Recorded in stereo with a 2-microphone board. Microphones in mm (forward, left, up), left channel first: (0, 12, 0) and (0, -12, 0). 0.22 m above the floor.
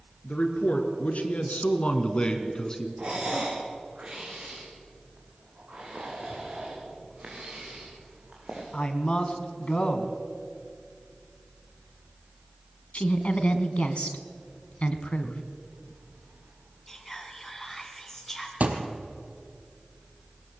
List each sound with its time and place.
0.2 s a man speaking: 60° left (ahead or behind), 3.5 m; by 2.9 s 25° left (ahead or behind), 2 m
3.0 s breathing: 50° right (ahead or behind), 5 m
8.7 s a man speaking: 35° left (ahead or behind), 1.9 m
12.9 s a woman speaking: 50° left (ahead or behind), 1.5 m
16.9 s whispering: 10° left (ahead or behind), 1.9 m
18.6 s a thud: 85° right, 2 m